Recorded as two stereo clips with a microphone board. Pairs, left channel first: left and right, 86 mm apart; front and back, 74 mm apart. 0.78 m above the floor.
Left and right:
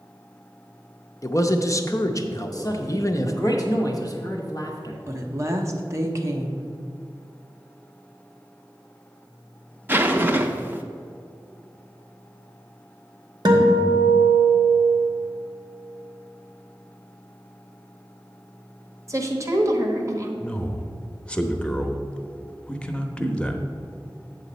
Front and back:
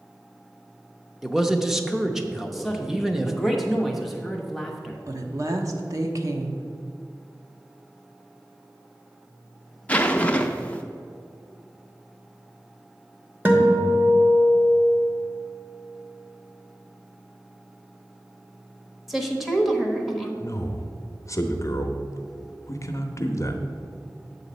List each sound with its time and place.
1.2 s a man speaking: 95° left, 0.6 m
2.5 s a man speaking: 90° left, 1.1 m
5.1 s a woman speaking: 140° right, 0.9 m
9.9 s a zipper: 50° right, 0.5 m
13.4 s a guitar: 115° right, 1.0 m
19.1 s a woman speaking: 95° right, 1.0 m
20.4 s a man speaking: 15° left, 0.7 m